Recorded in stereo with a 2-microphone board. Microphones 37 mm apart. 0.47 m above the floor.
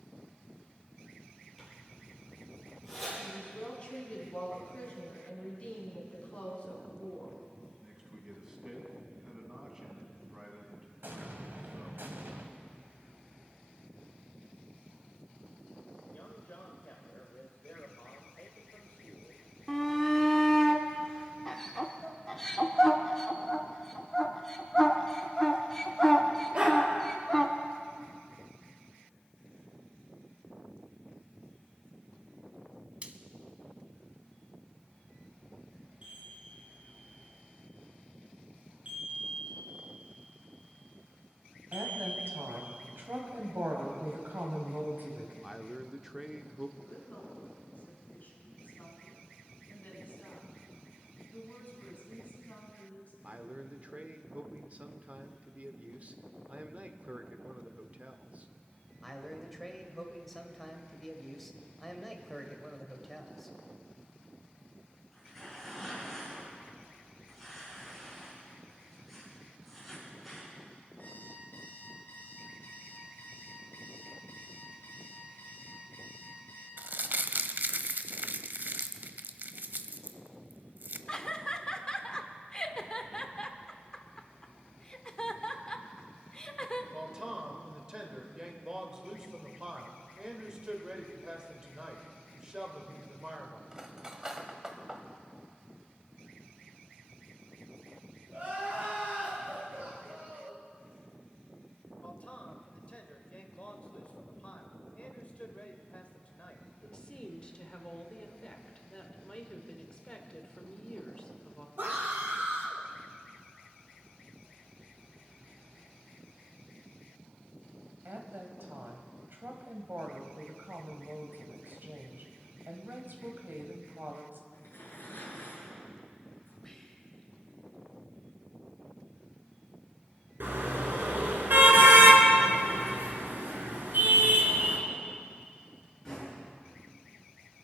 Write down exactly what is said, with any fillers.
well treated while a prisoner and redeemed with the clothes of war. Next we get a stick and a notch in it, right at the so. Young John Kepler is thereupon taken from fuel. At that time, truck and barter were the common modes of it. I learned the trade, hope. The I learned the trade, hoping sometime to be of use. I am night clerk at one of the hotels. I learned the trade, hoping sometime to be of use. I am night clerk at one of the hotels. Yanked logs loose from the pile. Andrew stood ready to pass them tonight and shoved them into the mire bucket. While Tom and the tender yanked logs loose from the pile, Andrew stood ready to pass them tonight. It seemed to have all the effect that might have been expected from years of operation. At that time, truck and barter were the common modes of exchange, and rents were paid in products.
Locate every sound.
1.6 s a zipper: 5° right (ahead or behind), 7.5 m
3.2 s a woman speaking: 35° left (ahead or behind), 4 m
7.8 s a man speaking: 20° right (ahead or behind), 3 m
11.0 s an explosion: 65° right (ahead or behind), 1.8 m
16.1 s a man speaking: 60° left (ahead or behind), 1.4 m
19.7 s a shout: 10° left (ahead or behind), 0.8 m
26.5 s a dog barking: 30° right (ahead or behind), 4.5 m
33.0 s frying: 40° right (ahead or behind), 0.8 m
36.0 s a chime: 30° right (ahead or behind), 6.5 m
41.7 s a woman speaking: 65° right (ahead or behind), 3 m
45.4 s a man speaking: 10° right (ahead or behind), 0.7 m
46.8 s a woman speaking: 45° left (ahead or behind), 4 m
53.2 s a man speaking: 40° right (ahead or behind), 0.9 m
59.0 s a man speaking: 5° left (ahead or behind), 1.8 m
65.1 s tearing paper: centre (ahead or behind), 5.5 m
71.0 s an alarm clock: 45° left (ahead or behind), 4 m
76.8 s crumpling: 55° right (ahead or behind), 0.6 m
81.1 s laughter: 25° left (ahead or behind), 1.1 m
86.9 s a man speaking: 20° right (ahead or behind), 2 m
93.7 s cutlery clinking: 15° right (ahead or behind), 1.3 m
98.3 s crying: 40° right (ahead or behind), 7 m
102.0 s a man speaking: 35° left (ahead or behind), 1.7 m
106.8 s a woman speaking: 25° left (ahead or behind), 1.6 m
111.8 s a scream: 65° right (ahead or behind), 4 m
118.0 s a woman speaking: 65° right (ahead or behind), 2 m
124.5 s tearing paper: 80° left, 6 m
126.6 s whispering: 15° left (ahead or behind), 2.5 m
130.4 s a car horn: 65° right (ahead or behind), 2.5 m
136.1 s knocking: 15° left (ahead or behind), 7 m